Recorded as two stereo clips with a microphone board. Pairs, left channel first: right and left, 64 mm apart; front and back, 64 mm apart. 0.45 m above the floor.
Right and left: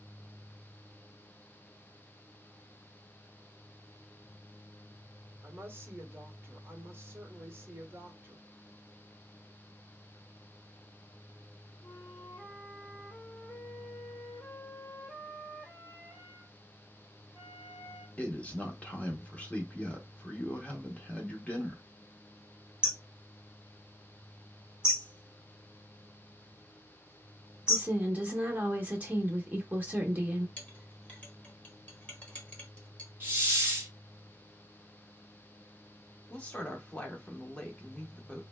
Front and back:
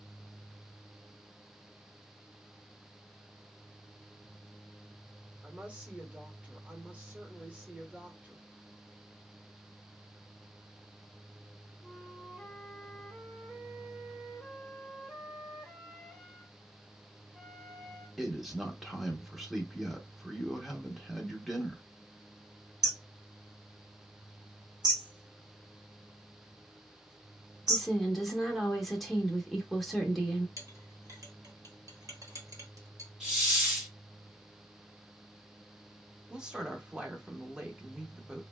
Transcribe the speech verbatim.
I must see a doctor. I must certainly see a doctor. It is not time for sleep yet, for you haven't had your dinner. This end is not always attained with equal certainty and We'll start our flyer from the lake and leave the boat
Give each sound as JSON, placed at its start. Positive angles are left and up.
{"t": 5.4, "sound": "a woman speaking", "azimuth_deg": 125, "distance_m": 1.1}
{"t": 11.8, "sound": "a flute", "azimuth_deg": -75, "distance_m": 0.9}
{"t": 18.2, "sound": "a man speaking", "azimuth_deg": -100, "distance_m": 0.7}
{"t": 22.8, "sound": "hammering", "azimuth_deg": 165, "distance_m": 1.0}
{"t": 27.7, "sound": "a woman speaking", "azimuth_deg": 90, "distance_m": 0.8}
{"t": 30.6, "sound": "a clink", "azimuth_deg": -155, "distance_m": 1.1}
{"t": 33.2, "sound": "a hiss", "azimuth_deg": 115, "distance_m": 1.1}
{"t": 36.3, "sound": "a woman speaking", "azimuth_deg": -125, "distance_m": 0.7}